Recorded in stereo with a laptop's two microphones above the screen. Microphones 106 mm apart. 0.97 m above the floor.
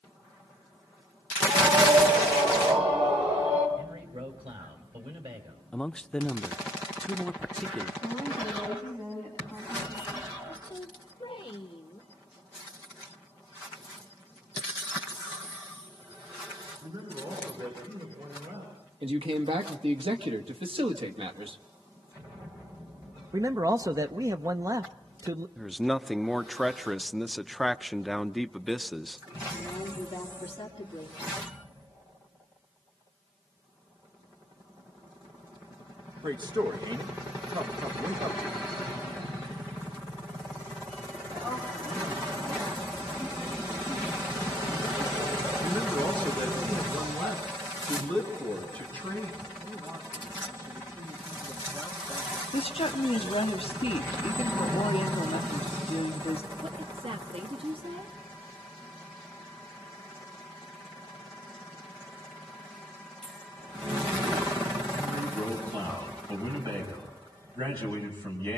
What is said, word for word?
Henry Rowe Clown, a Winnebago. Amongst the number, two more particular. And you came back with the executor to facilitate matters. Remember also that we have one left to... There's nothing more treacherous than this attraction down deep abysses. You back perceptibly. Great story, ain't it? Come, come, wake up. Remember also that we have one left to live for, to train. This chutney is rather steep, even for Oriental methods of doing business. What exactly did you say? Henry Rowe Clown, a Winnebago, graduated from Yale.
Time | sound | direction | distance
1.5 | a scream | 80° right | 6.5 m
3.8 | a man speaking | 75° right (ahead or behind) | 5 m
5.7 | a man speaking | 10° left (ahead or behind) | 0.5 m
8.0 | a woman speaking | 55° right (ahead or behind) | 7.5 m
10.5 | a woman speaking | 50° left (ahead or behind) | 1.4 m
16.8 | a man speaking | 75° right (ahead or behind) | 9 m
19.0 | a man speaking | 65° right (ahead or behind) | 1.3 m
23.3 | a man speaking | 35° right (ahead or behind) | 0.5 m
25.6 | a man speaking | centre (ahead or behind) | 0.5 m
29.5 | a woman speaking | 25° left (ahead or behind) | 3 m
36.2 | a man speaking | 45° right (ahead or behind) | 1.4 m
41.3 | a man speaking | 60° right (ahead or behind) | 6 m
45.6 | a man speaking | 55° right (ahead or behind) | 8 m
49.6 | a man speaking | 30° right (ahead or behind) | 1.6 m
52.5 | a woman speaking | 75° left (ahead or behind) | 1.5 m
56.6 | a woman speaking | 65° right (ahead or behind) | 2 m
63.2 | a bell | 5° left (ahead or behind) | 3.5 m
64.9 | a man speaking | 50° right (ahead or behind) | 6.5 m